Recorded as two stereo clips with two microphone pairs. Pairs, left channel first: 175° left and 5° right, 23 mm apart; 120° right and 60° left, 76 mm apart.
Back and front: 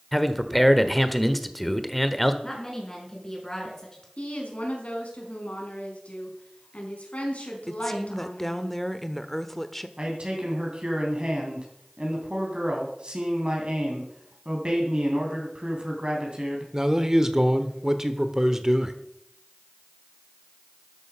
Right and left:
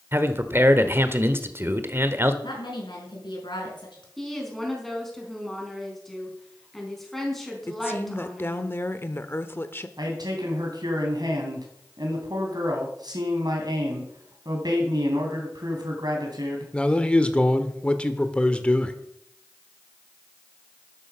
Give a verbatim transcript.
Having prepared at Hampton Institute and El Not many men can be abroad at such a time. He is one of those to whom honor is due, and his friends should It delight seemed that on down him. there in the earthlit sh I had taken her cure in hand, and the poor girl, seeing my aim, obeyed me in order to prove her gratitude. Now that he is gone, what do you propose doing?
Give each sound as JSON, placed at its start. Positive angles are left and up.
{"t": 0.1, "sound": "a man speaking", "azimuth_deg": 85, "distance_m": 1.2}
{"t": 2.4, "sound": "a woman speaking", "azimuth_deg": -120, "distance_m": 5.0}
{"t": 4.2, "sound": "a woman speaking", "azimuth_deg": 150, "distance_m": 4.0}
{"t": 7.7, "sound": "a woman speaking", "azimuth_deg": -130, "distance_m": 1.0}
{"t": 10.0, "sound": "a man speaking", "azimuth_deg": 35, "distance_m": 3.0}
{"t": 16.7, "sound": "a man speaking", "azimuth_deg": -60, "distance_m": 1.2}